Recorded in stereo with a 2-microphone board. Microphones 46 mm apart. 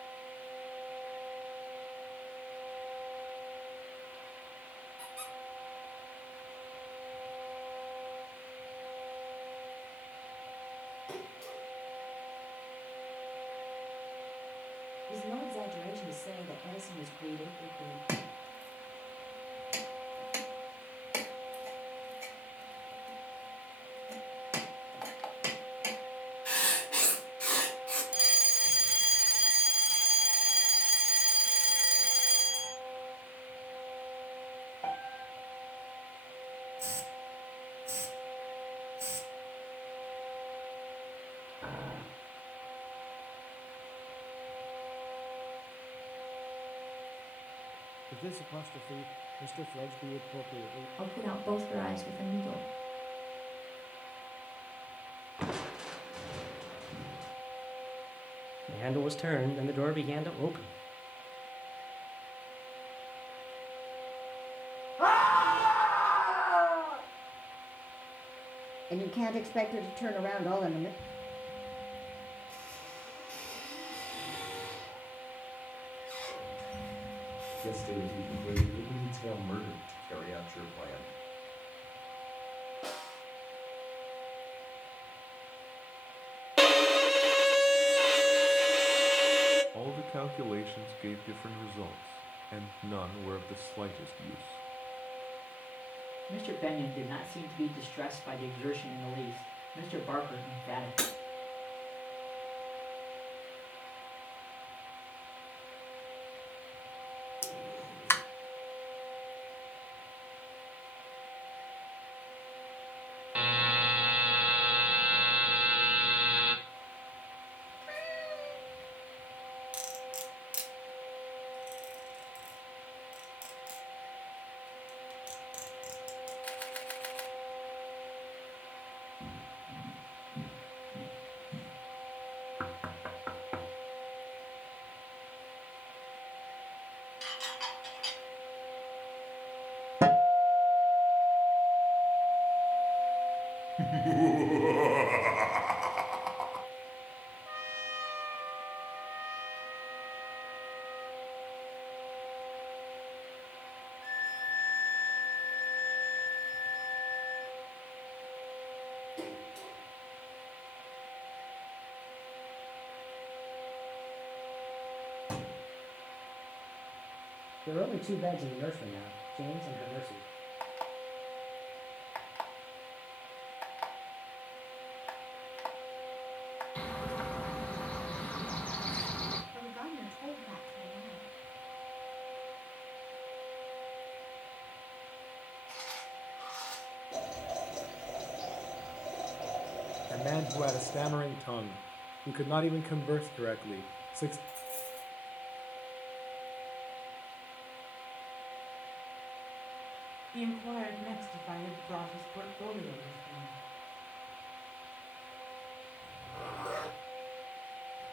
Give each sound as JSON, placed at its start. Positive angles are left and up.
{"t": 5.0, "sound": "a squeak", "side_deg": 25, "distance_m": 4.0}
{"t": 11.1, "sound": "a splash", "side_deg": 15, "distance_m": 3.5}
{"t": 15.1, "sound": "a woman speaking", "side_deg": 5, "distance_m": 2.5}
{"t": 18.1, "sound": "chopping", "side_deg": -85, "distance_m": 1.9}
{"t": 25.0, "sound": "an alarm clock", "side_deg": 15, "distance_m": 1.4}
{"t": 26.4, "sound": "writing", "side_deg": 25, "distance_m": 4.5}
{"t": 28.1, "sound": "a fire alarm", "side_deg": -25, "distance_m": 0.8}
{"t": 34.8, "sound": "a piano", "side_deg": 80, "distance_m": 1.8}
{"t": 36.8, "sound": "a hiss", "side_deg": -75, "distance_m": 1.0}
{"t": 41.6, "sound": "boiling", "side_deg": -75, "distance_m": 1.9}
{"t": 48.1, "sound": "a man speaking", "side_deg": 55, "distance_m": 0.7}
{"t": 51.0, "sound": "a woman speaking", "side_deg": -10, "distance_m": 2.0}
{"t": 55.4, "sound": "crushing", "side_deg": -15, "distance_m": 0.6}
{"t": 58.7, "sound": "a man speaking", "side_deg": 0, "distance_m": 0.7}
{"t": 65.0, "sound": "a scream", "side_deg": 45, "distance_m": 2.0}
{"t": 68.9, "sound": "a woman speaking", "side_deg": 20, "distance_m": 0.7}
{"t": 71.0, "sound": "a squeak", "side_deg": 30, "distance_m": 1.7}
{"t": 77.6, "sound": "a man speaking", "side_deg": 80, "distance_m": 2.5}
{"t": 82.8, "sound": "a snare drum", "side_deg": 0, "distance_m": 1.6}
{"t": 86.6, "sound": "a violin", "side_deg": -5, "distance_m": 0.6}
{"t": 89.7, "sound": "a man speaking", "side_deg": -50, "distance_m": 0.5}
{"t": 96.3, "sound": "a man speaking", "side_deg": 30, "distance_m": 4.0}
{"t": 101.0, "sound": "breaking glass", "side_deg": 10, "distance_m": 2.5}
{"t": 107.4, "sound": "a pop", "side_deg": 60, "distance_m": 0.6}
{"t": 113.3, "sound": "a buzzer", "side_deg": -35, "distance_m": 1.6}
{"t": 117.6, "sound": "a cat meowing", "side_deg": 25, "distance_m": 5.0}
{"t": 119.7, "sound": "cutlery clinking", "side_deg": -30, "distance_m": 1.1}
{"t": 126.4, "sound": "a camera shutter", "side_deg": 35, "distance_m": 0.8}
{"t": 129.2, "sound": "footsteps", "side_deg": 45, "distance_m": 2.0}
{"t": 132.6, "sound": "knocking", "side_deg": -25, "distance_m": 0.7}
{"t": 137.2, "sound": "dishes clattering", "side_deg": 5, "distance_m": 3.0}
{"t": 140.0, "sound": "a guitar", "side_deg": -85, "distance_m": 0.6}
{"t": 143.8, "sound": "laughter", "side_deg": -5, "distance_m": 0.5}
{"t": 147.4, "sound": "a trumpet", "side_deg": -70, "distance_m": 0.8}
{"t": 154.0, "sound": "a violin", "side_deg": 60, "distance_m": 3.0}
{"t": 159.2, "sound": "a splash", "side_deg": 10, "distance_m": 4.0}
{"t": 165.3, "sound": "a thud", "side_deg": -30, "distance_m": 3.5}
{"t": 167.7, "sound": "a man speaking", "side_deg": 0, "distance_m": 1.2}
{"t": 170.6, "sound": "an alarm clock", "side_deg": 45, "distance_m": 1.1}
{"t": 176.8, "sound": "a bird", "side_deg": 30, "distance_m": 0.9}
{"t": 179.5, "sound": "a woman speaking", "side_deg": -40, "distance_m": 1.5}
{"t": 185.7, "sound": "chewing", "side_deg": 25, "distance_m": 5.0}
{"t": 187.1, "sound": "boiling", "side_deg": -20, "distance_m": 4.5}
{"t": 190.1, "sound": "a man speaking", "side_deg": 50, "distance_m": 0.7}
{"t": 194.5, "sound": "a dropped coin", "side_deg": 30, "distance_m": 5.0}
{"t": 200.3, "sound": "a woman speaking", "side_deg": 5, "distance_m": 4.5}
{"t": 206.0, "sound": "a zipper", "side_deg": 30, "distance_m": 5.0}